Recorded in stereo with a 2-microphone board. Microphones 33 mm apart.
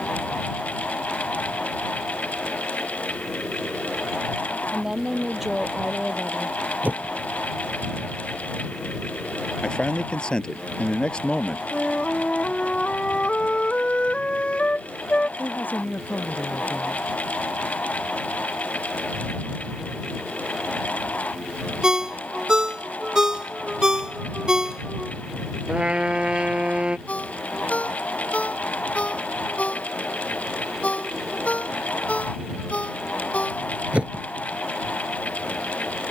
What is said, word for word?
And then they made Joel out of leather. I finally consented. In the next moment... Who has any authority over that?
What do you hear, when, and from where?
4.7 s a woman speaking: 15° right (ahead or behind); by 6.6 s 5° left (ahead or behind)
6.8 s a whoosh: 65° right (ahead or behind)
9.6 s a man speaking: 30° left (ahead or behind)
11.7 s a flute: 40° left (ahead or behind)
15.4 s a woman speaking: 70° left (ahead or behind)
21.8 s a ringtone: 25° right (ahead or behind)
25.7 s a trumpet: 35° right (ahead or behind)
27.1 s a ringtone: 45° left (ahead or behind)
33.9 s a whoosh: 45° right (ahead or behind)